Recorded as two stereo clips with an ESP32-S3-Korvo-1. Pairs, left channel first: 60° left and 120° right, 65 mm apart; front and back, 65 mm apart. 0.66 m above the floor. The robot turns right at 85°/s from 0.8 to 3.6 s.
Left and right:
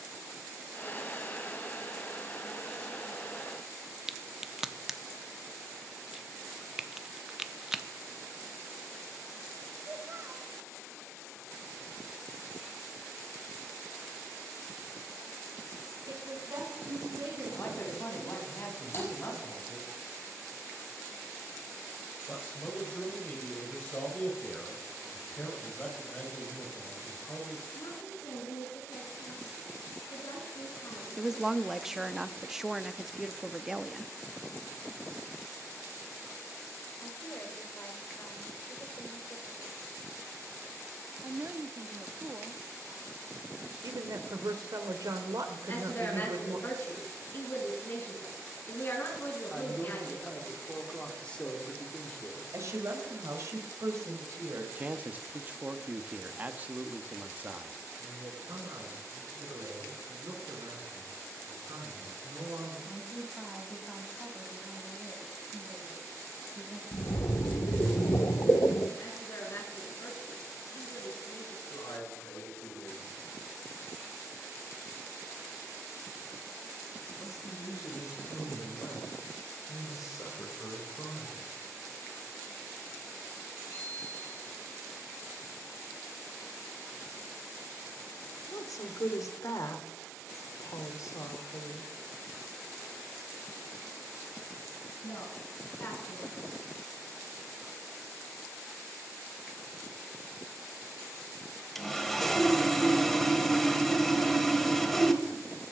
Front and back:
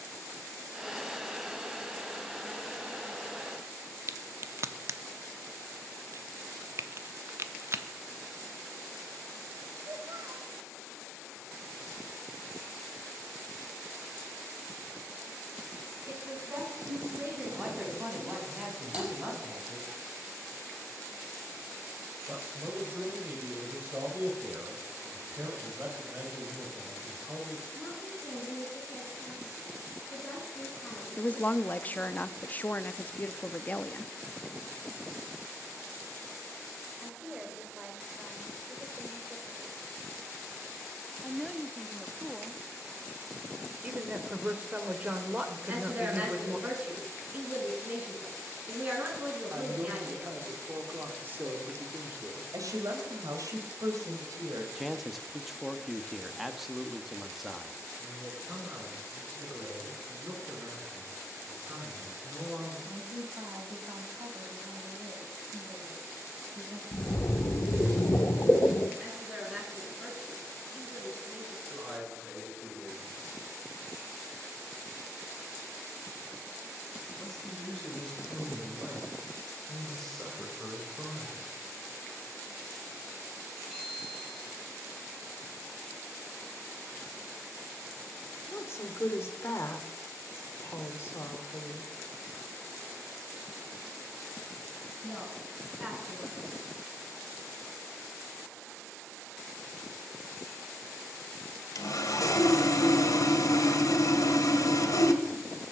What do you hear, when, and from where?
4.1 s a crack: 160° left, 0.8 m
9.9 s a child speaking: 170° right, 1.2 m
16.0 s a woman speaking: 125° right, 6 m
17.5 s a man speaking: 105° left, 6 m
18.9 s typing on a keyboard: 105° left, 8.5 m
22.3 s a man speaking: 125° left, 3 m
27.8 s a woman speaking: 75° left, 9 m
31.2 s a woman speaking: 40° right, 0.5 m
37.0 s a woman speaking: 105° left, 2.5 m
41.2 s a woman speaking: 95° right, 0.7 m
43.8 s a woman speaking: 110° right, 1.9 m
45.7 s a woman speaking: 115° left, 6 m
49.5 s a man speaking: 130° left, 2 m
52.5 s a woman speaking: 155° right, 3 m
54.8 s a man speaking: 95° right, 0.8 m
58.0 s a man speaking: 110° right, 7.5 m
62.9 s a woman speaking: 155° left, 4 m
66.9 s a splash: 40° left, 1.0 m
69.0 s a woman speaking: 100° left, 8.5 m
71.7 s a man speaking: 100° left, 8.5 m
77.2 s a man speaking: 85° left, 3 m
83.7 s a bicycle bell: 95° left, 8 m
88.5 s a woman speaking: 45° left, 2 m
95.0 s a woman speaking: 105° left, 7.5 m
101.8 s sawing: 25° right, 1.6 m